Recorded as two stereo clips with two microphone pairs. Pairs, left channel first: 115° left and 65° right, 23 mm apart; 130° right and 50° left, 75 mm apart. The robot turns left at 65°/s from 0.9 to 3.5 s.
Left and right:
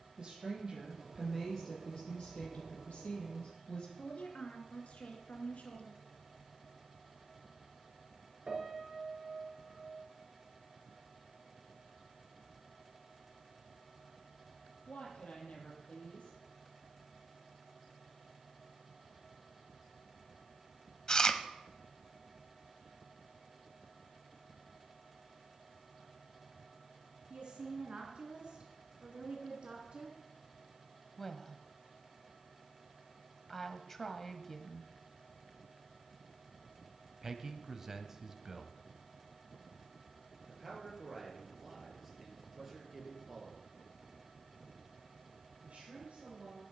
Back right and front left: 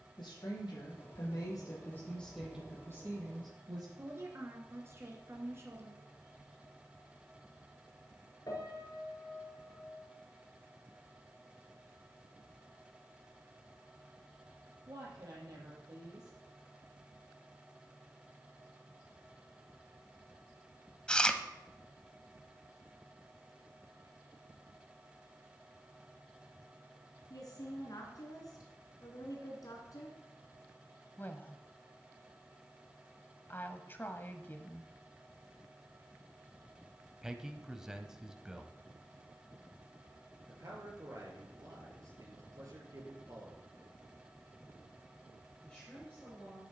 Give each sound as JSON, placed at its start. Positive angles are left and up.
{"t": 0.2, "sound": "a woman speaking", "azimuth_deg": -125, "distance_m": 6.5}
{"t": 4.0, "sound": "a woman speaking", "azimuth_deg": 100, "distance_m": 3.0}
{"t": 8.5, "sound": "a piano", "azimuth_deg": -105, "distance_m": 4.0}
{"t": 14.9, "sound": "a woman speaking", "azimuth_deg": 80, "distance_m": 6.5}
{"t": 21.1, "sound": "chewing", "azimuth_deg": 155, "distance_m": 0.8}
{"t": 27.3, "sound": "a woman speaking", "azimuth_deg": -105, "distance_m": 2.5}
{"t": 31.2, "sound": "a woman speaking", "azimuth_deg": -165, "distance_m": 1.1}
{"t": 37.2, "sound": "a man speaking", "azimuth_deg": -25, "distance_m": 1.0}
{"t": 40.5, "sound": "a man speaking", "azimuth_deg": 15, "distance_m": 4.5}
{"t": 45.6, "sound": "a woman speaking", "azimuth_deg": -55, "distance_m": 4.5}